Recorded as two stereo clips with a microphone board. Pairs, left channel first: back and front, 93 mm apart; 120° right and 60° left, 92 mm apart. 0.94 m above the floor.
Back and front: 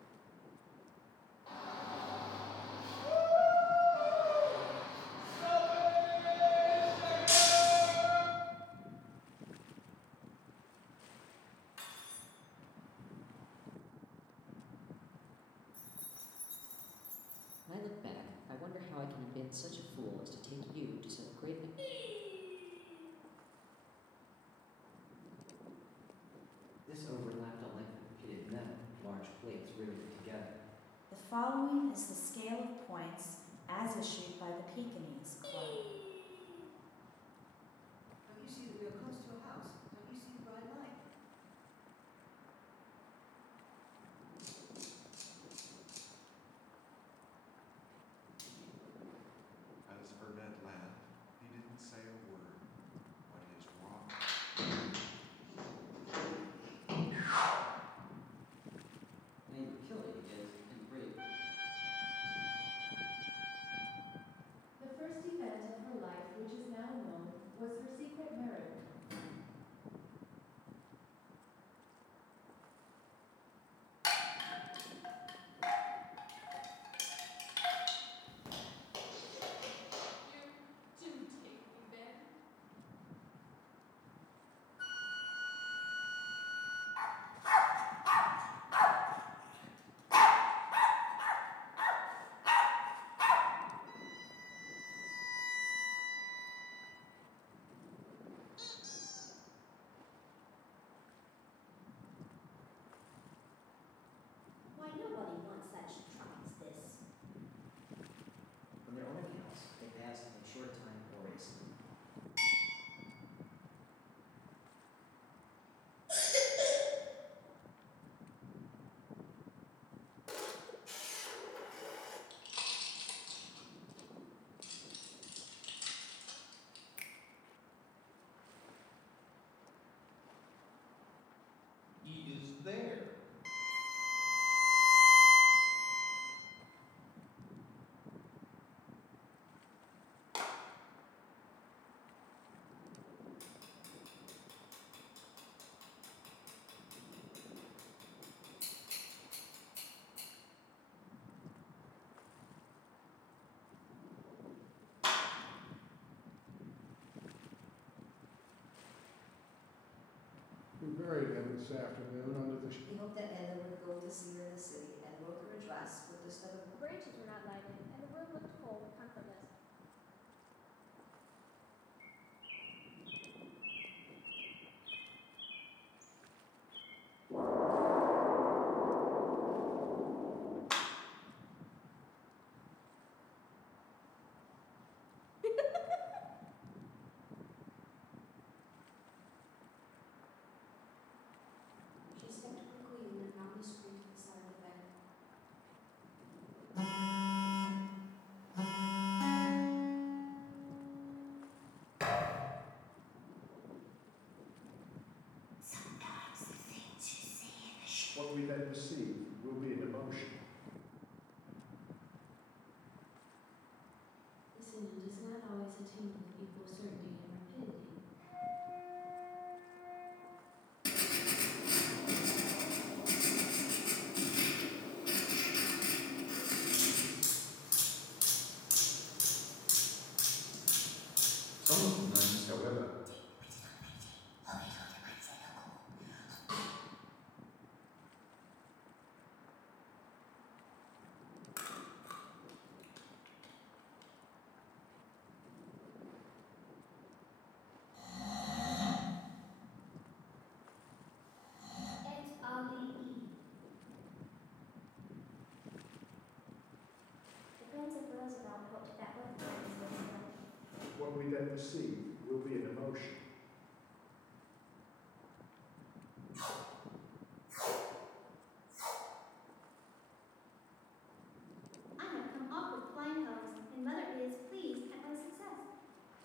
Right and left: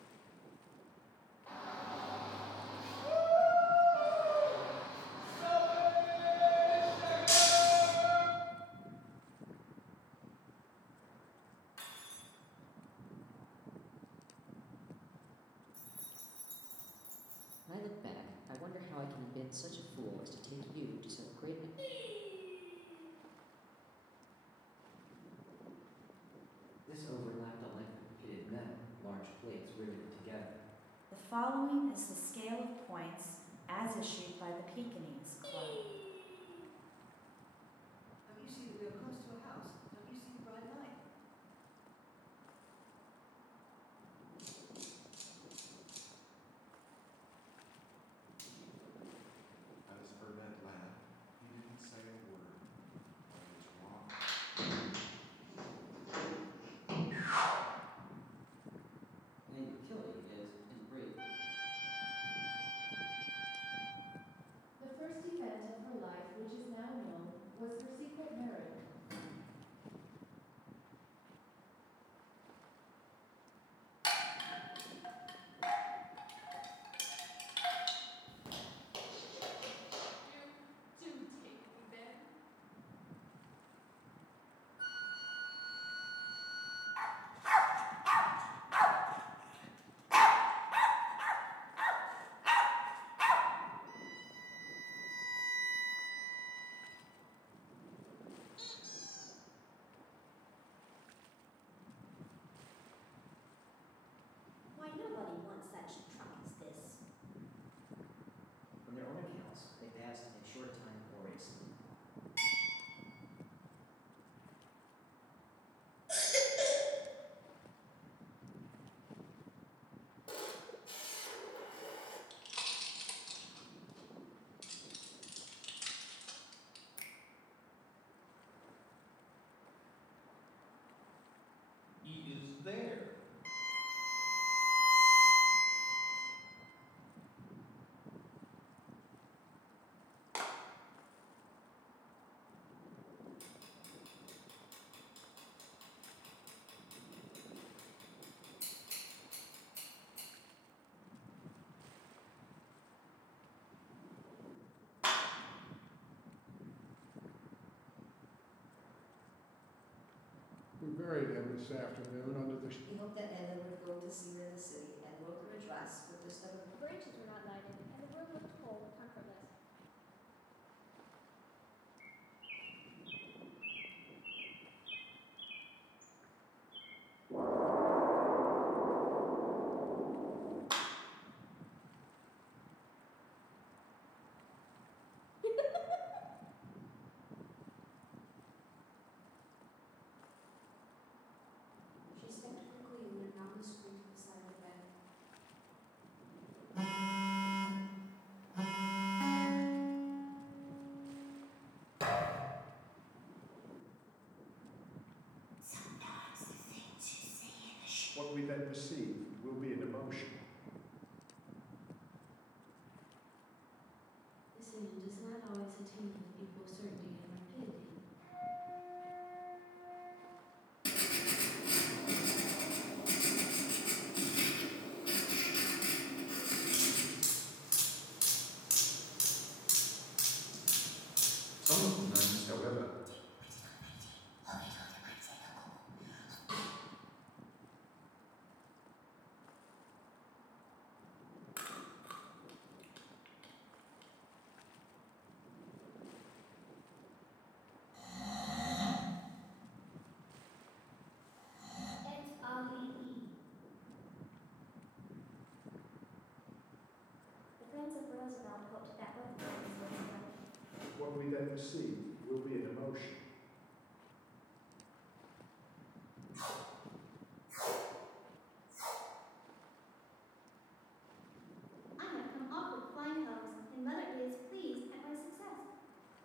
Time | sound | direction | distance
1.5 | a shout | 175° left | 1.7 m
7.3 | breaking glass | 60° right | 0.7 m
11.8 | cutlery clinking | 60° right | 1.5 m
15.7 | keys jangling | 70° left | 1.5 m
17.7 | a man speaking | 20° left | 0.8 m
21.8 | singing | 10° left | 2.5 m
26.9 | a man speaking | 65° right | 1.6 m
31.1 | a woman speaking | 135° left | 1.2 m
35.4 | singing | 150° right | 0.7 m
38.3 | a man speaking | 45° right | 1.9 m
44.4 | a camera shutter | 60° left | 0.9 m
48.4 | frying | 175° right | 1.0 m
49.9 | a man speaking | 90° right | 1.5 m
54.1 | a crack | 115° left | 3.5 m
57.1 | a whoosh | 5° left | 1.2 m
59.5 | a man speaking | 100° left | 3 m
61.2 | a trumpet | 50° right | 0.7 m
64.8 | a woman speaking | 80° left | 3 m
68.8 | a drawer | 5° left | 2 m
74.0 | a chime | 140° right | 1.1 m
78.3 | a zipper | 40° left | 2.0 m
80.2 | a woman speaking | 170° left | 1.6 m
84.8 | a flute | 85° left | 1.4 m
87.0 | a dog barking | 145° left | 0.8 m
93.9 | a violin | 25° left | 1.4 m
98.6 | a squeak | 140° right | 0.6 m
104.8 | a woman speaking | 30° right | 2 m
108.9 | a man speaking | 165° right | 1.0 m
112.4 | a bell | 55° right | 1.7 m
116.1 | a baby crying | 25° right | 1.5 m
120.3 | a camera shutter | 95° right | 0.8 m
122.3 | a pop | 160° left | 1.2 m
127.0 | a finger snap | 75° right | 0.5 m
132.0 | a man speaking | 50° right | 1.9 m
133.4 | a violin | 95° right | 0.6 m
140.3 | a clap | 5° right | 0.9 m
143.4 | ticking | 50° left | 1.9 m
148.6 | scissors | 120° left | 3 m
155.0 | a clap | 10° right | 1.7 m
160.8 | a man speaking | 35° right | 0.6 m
162.9 | a woman speaking | 50° left | 1.9 m
166.7 | a woman speaking | 125° right | 0.6 m
172.0 | a bird | straight ahead | 0.6 m
177.3 | an explosion | 80° left | 3 m
180.7 | a clap | 95° left | 0.7 m
185.4 | a giggle | 85° right | 0.5 m
192.1 | a woman speaking | 15° left | 3 m
196.8 | a phone buzzing | 135° left | 1.7 m
199.2 | a guitar | 45° right | 2 m
202.0 | a thud | 80° left | 3 m
205.6 | whispering | 85° left | 2.5 m
208.2 | a man speaking | 35° right | 1.2 m
214.5 | a woman speaking | 155° left | 2.5 m
218.2 | a flute | 75° left | 2 m
220.8 | writing | 145° right | 0.9 m
226.7 | dripping | 145° left | 2.5 m
231.6 | a man speaking | 30° right | 1.7 m
233.1 | whispering | 40° left | 1.2 m
236.5 | a snare drum | 45° left | 3 m
241.6 | chewing | 130° left | 0.9 m
247.9 | snoring | 155° left | 3 m
252.0 | a woman speaking | 25° left | 3 m
257.6 | a woman speaking | 55° right | 1.7 m
259.4 | a rattle | 135° left | 1.8 m
261.0 | a man speaking | 135° right | 1.1 m
266.3 | tape being pulled | 15° left | 3.5 m
272.0 | a woman speaking | 65° right | 2 m